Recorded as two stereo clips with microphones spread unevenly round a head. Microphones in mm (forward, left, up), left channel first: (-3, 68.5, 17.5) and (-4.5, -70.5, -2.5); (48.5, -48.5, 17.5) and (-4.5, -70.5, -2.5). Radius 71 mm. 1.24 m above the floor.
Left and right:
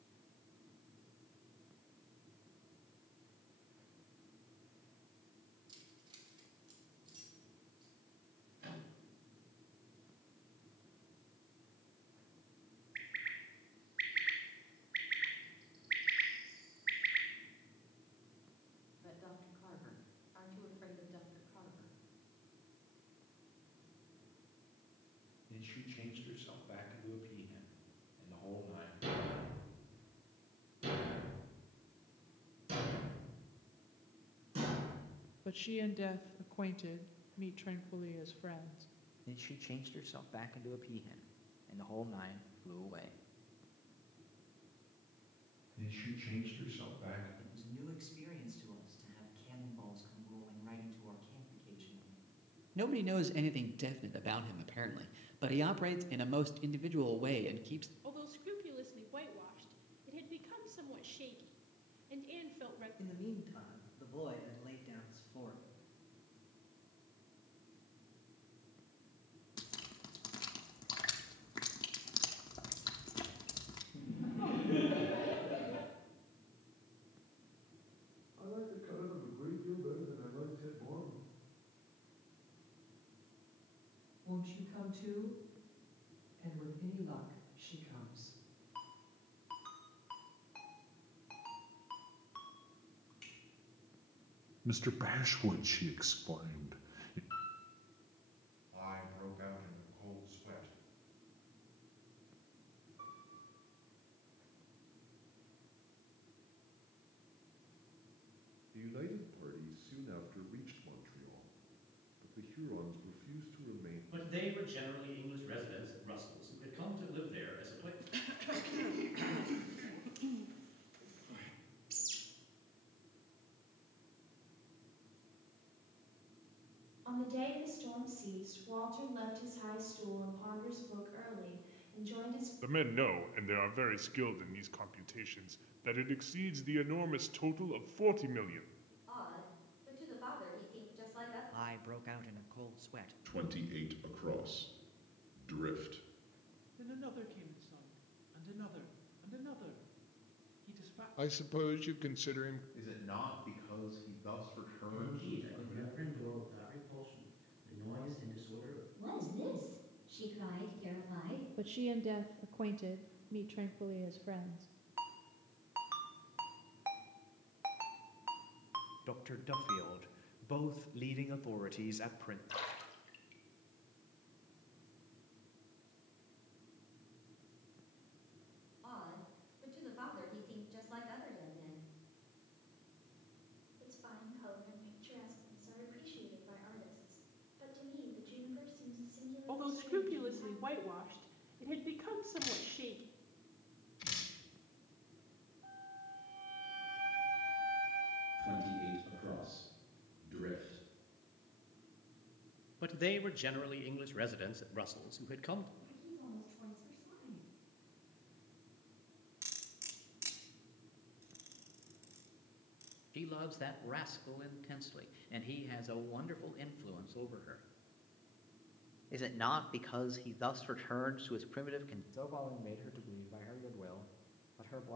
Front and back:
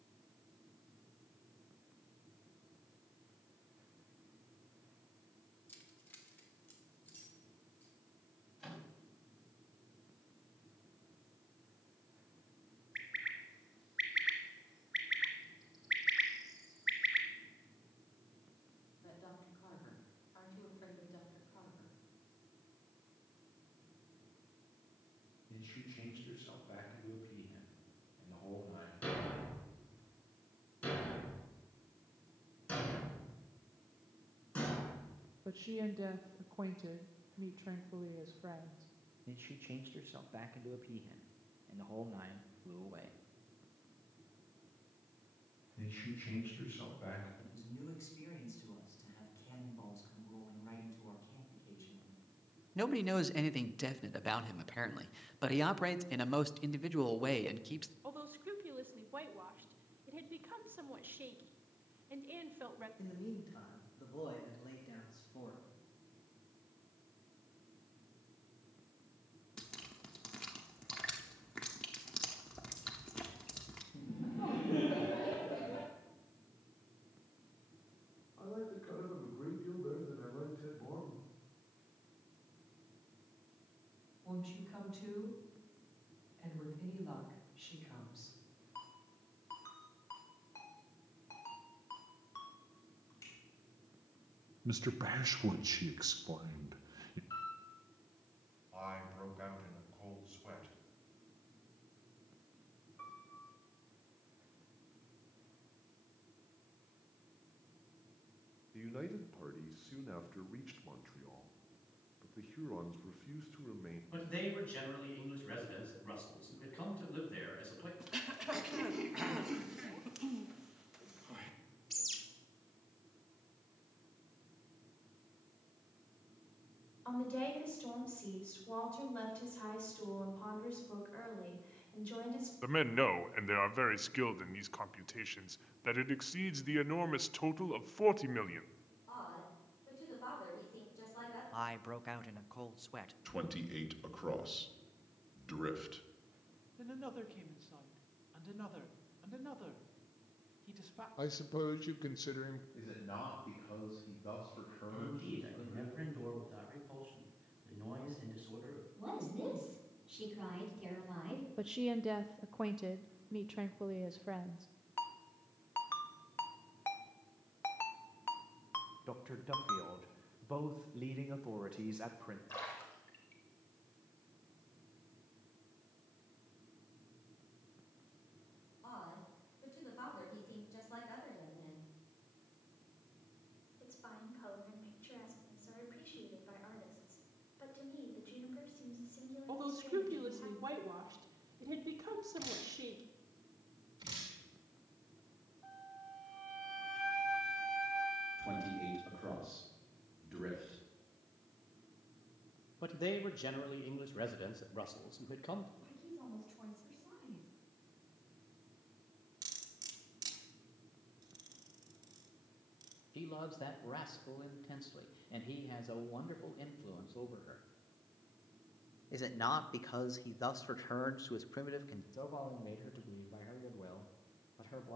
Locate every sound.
5.7 s keys jangling: 30° right, 2.5 m
8.6 s a microwave: 60° right, 5.5 m
12.9 s a bird: 65° right, 3 m
19.0 s a woman speaking: 15° left, 3 m
25.5 s a man speaking: 40° left, 3.5 m
29.0 s a thud: 35° right, 6 m
35.5 s a woman speaking: 135° left, 0.8 m
39.3 s a man speaking: 160° left, 0.8 m
45.8 s a man speaking: 30° right, 7 m
47.4 s a man speaking: 5° right, 3.5 m
52.8 s a man speaking: 80° right, 0.7 m
58.0 s a woman speaking: 115° right, 1.3 m
63.0 s a man speaking: 35° left, 1.7 m
69.6 s dripping: 60° left, 0.9 m
73.9 s laughter: 50° left, 1.5 m
78.4 s a man speaking: 30° right, 3.5 m
84.2 s a woman speaking: 65° right, 7.5 m
88.8 s a ringtone: 10° left, 2.5 m
93.2 s a finger snap: 5° left, 5 m
94.7 s a man speaking: 160° right, 0.6 m
97.3 s a piano: 25° left, 4.5 m
98.7 s a man speaking: 75° right, 6 m
103.0 s a piano: 25° right, 2.5 m
108.7 s a man speaking: 70° right, 0.9 m
114.1 s a man speaking: 40° right, 8 m
118.0 s throat clearing: 80° right, 1.8 m
121.9 s a bird: 65° right, 3 m
127.0 s a woman speaking: 40° right, 6.5 m
132.6 s a man speaking: 80° right, 0.6 m
139.1 s a woman speaking: 5° left, 5.5 m
141.5 s a man speaking: 75° right, 0.6 m
143.2 s a man speaking: 70° right, 1.6 m
146.8 s a woman speaking: 80° right, 1.9 m
151.2 s a man speaking: 50° left, 0.5 m
152.7 s a man speaking: 55° left, 2 m
154.9 s a man speaking: 80° right, 4.5 m
159.0 s a woman speaking: 80° right, 8.5 m
161.6 s a woman speaking: 95° right, 0.5 m
165.0 s a ringtone: 15° right, 1.0 m
169.1 s a man speaking: 125° left, 0.9 m
172.5 s a splash: 60° left, 1.6 m
178.8 s a woman speaking: straight ahead, 5 m
183.8 s a woman speaking: 30° right, 5 m
189.5 s a woman speaking: 165° right, 1.1 m
192.4 s dripping: 145° left, 1.9 m
195.6 s a flute: 60° right, 2 m
198.4 s a man speaking: 70° right, 2.5 m
202.8 s a man speaking: 60° left, 0.8 m
205.8 s a woman speaking: 60° right, 7 m
209.4 s cutlery clinking: 165° right, 1.2 m
213.1 s a man speaking: 60° left, 1.0 m
219.1 s a man speaking: 10° left, 0.7 m
222.1 s a man speaking: 20° left, 1.0 m